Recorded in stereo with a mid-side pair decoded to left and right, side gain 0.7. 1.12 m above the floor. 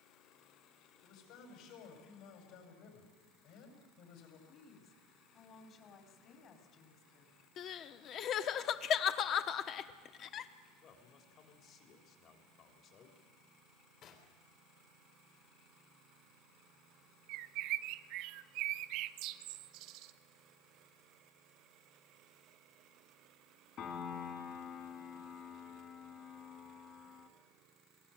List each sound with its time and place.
1.0 s a man speaking: 65° left, 7.5 m
4.5 s a woman speaking: 45° left, 3.5 m
7.6 s crying: 50° left, 1.2 m
10.8 s a man speaking: 50° left, 3.5 m
14.0 s knocking: 50° left, 4 m
17.3 s a bird: 65° right, 0.8 m
23.8 s a piano: 50° left, 2.5 m